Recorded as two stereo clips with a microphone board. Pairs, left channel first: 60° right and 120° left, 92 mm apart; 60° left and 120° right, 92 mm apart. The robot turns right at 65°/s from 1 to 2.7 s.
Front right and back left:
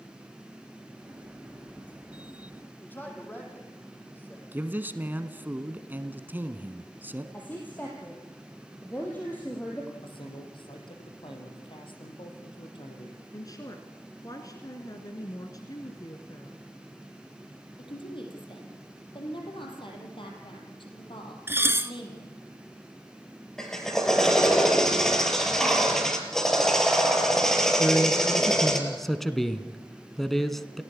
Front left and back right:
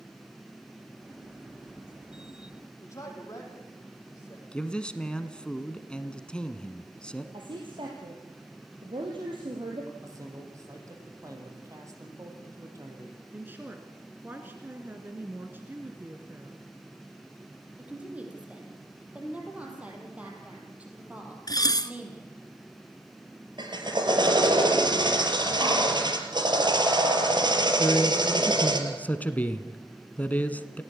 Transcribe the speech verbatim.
Give this man food and detain him. Sit. As he expected, the villagers who heard it assembled to start to complain and cast them both into a dungeon. In short, why should I have any more to do with the affair? He continued to say, but he never lost sight of the background to the fall, namely. There is consequently such a being, that is, the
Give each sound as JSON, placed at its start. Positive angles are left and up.
{"t": 2.8, "sound": "a man speaking", "azimuth_deg": 5, "distance_m": 6.5}
{"t": 4.5, "sound": "a man speaking", "azimuth_deg": 120, "distance_m": 1.2}
{"t": 7.3, "sound": "a woman speaking", "azimuth_deg": -130, "distance_m": 3.5}
{"t": 10.0, "sound": "a man speaking", "azimuth_deg": -70, "distance_m": 5.0}
{"t": 13.3, "sound": "a woman speaking", "azimuth_deg": -65, "distance_m": 1.6}
{"t": 17.8, "sound": "a woman speaking", "azimuth_deg": -45, "distance_m": 5.0}
{"t": 21.5, "sound": "dishes clattering", "azimuth_deg": 65, "distance_m": 1.2}
{"t": 23.6, "sound": "a drill", "azimuth_deg": -145, "distance_m": 3.0}
{"t": 27.8, "sound": "a man speaking", "azimuth_deg": 25, "distance_m": 1.3}